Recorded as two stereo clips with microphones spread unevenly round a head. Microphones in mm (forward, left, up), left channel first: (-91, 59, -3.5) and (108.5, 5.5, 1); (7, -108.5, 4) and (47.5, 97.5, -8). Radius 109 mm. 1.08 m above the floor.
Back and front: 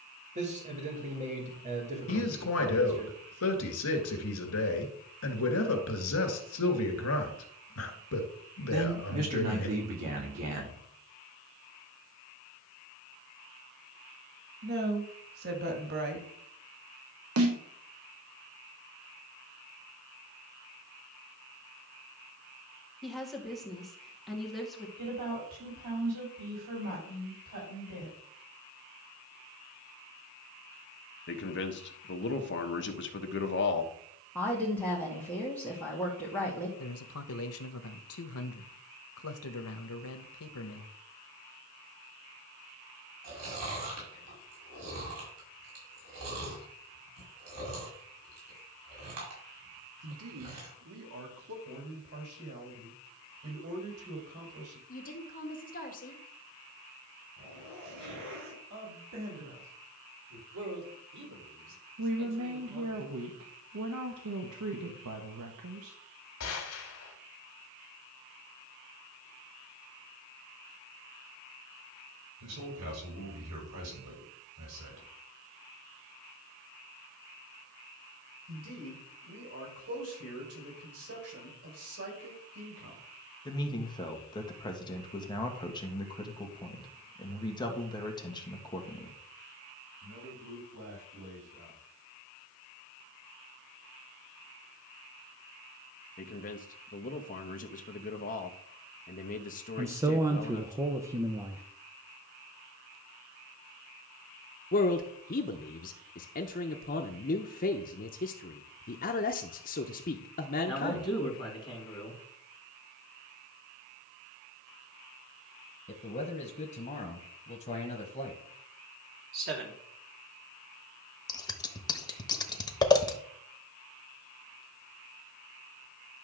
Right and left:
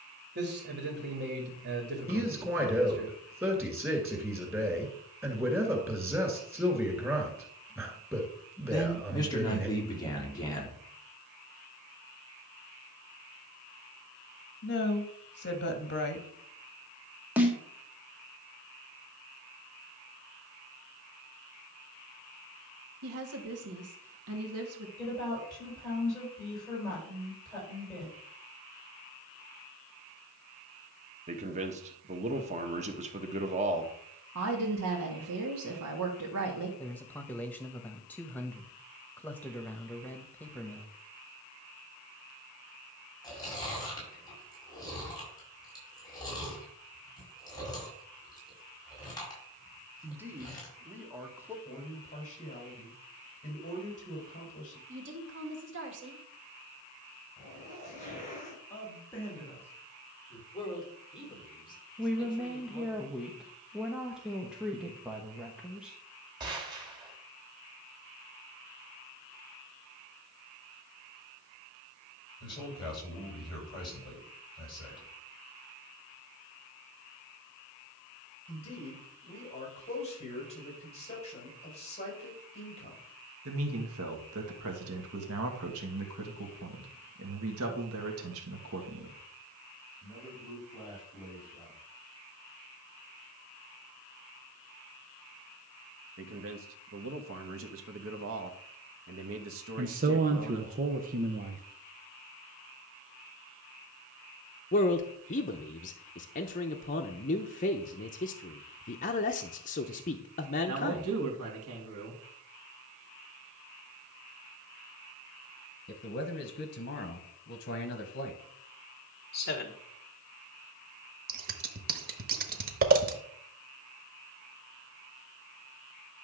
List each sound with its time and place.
0.3 s a man speaking: 40° left, 2.5 m
2.1 s a man speaking: 160° left, 2 m
8.7 s a man speaking: 30° right, 3 m
14.6 s a woman speaking: 65° right, 1.8 m
17.4 s a snare drum: 5° right, 1.9 m
23.0 s a woman speaking: 75° left, 2 m
25.0 s a woman speaking: 25° right, 6 m
31.3 s a man speaking: 135° left, 1.2 m
34.4 s a woman speaking: 80° left, 1.9 m
36.8 s a man speaking: 175° left, 1.0 m
43.2 s chewing: 30° right, 6 m
50.0 s a man speaking: straight ahead, 2 m
51.6 s a man speaking: 45° right, 3.5 m
54.9 s a woman speaking: 115° left, 2.0 m
57.4 s a zipper: 45° right, 6 m
58.7 s a man speaking: 20° right, 4 m
60.5 s a man speaking: 30° right, 3.5 m
62.0 s a woman speaking: 5° right, 1.1 m
66.4 s a gunshot: 150° left, 1.9 m
72.4 s a man speaking: 30° right, 6 m
78.5 s a man speaking: 40° right, 5 m
83.5 s a man speaking: 95° left, 1.5 m
90.0 s a man speaking: 25° right, 5 m
96.2 s a man speaking: 115° left, 1.0 m
99.8 s a man speaking: 55° left, 0.7 m
104.7 s a man speaking: 155° right, 0.6 m
110.7 s a man speaking: 95° left, 2.5 m
115.9 s a man speaking: 140° right, 1.0 m
119.3 s a man speaking: 60° right, 1.1 m
121.3 s scissors: 100° left, 1.0 m